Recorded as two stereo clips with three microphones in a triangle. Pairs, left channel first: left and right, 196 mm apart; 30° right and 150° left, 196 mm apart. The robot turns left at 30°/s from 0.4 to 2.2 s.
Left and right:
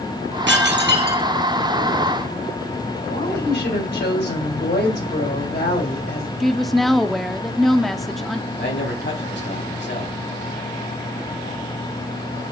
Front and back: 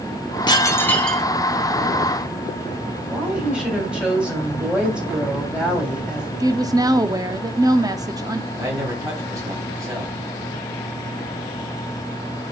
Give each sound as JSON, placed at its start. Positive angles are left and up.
{"t": 0.5, "sound": "dishes clattering", "azimuth_deg": -95, "distance_m": 0.9}
{"t": 3.1, "sound": "a woman speaking", "azimuth_deg": 65, "distance_m": 3.5}
{"t": 6.4, "sound": "a woman speaking", "azimuth_deg": 180, "distance_m": 0.7}
{"t": 8.6, "sound": "a man speaking", "azimuth_deg": 80, "distance_m": 4.5}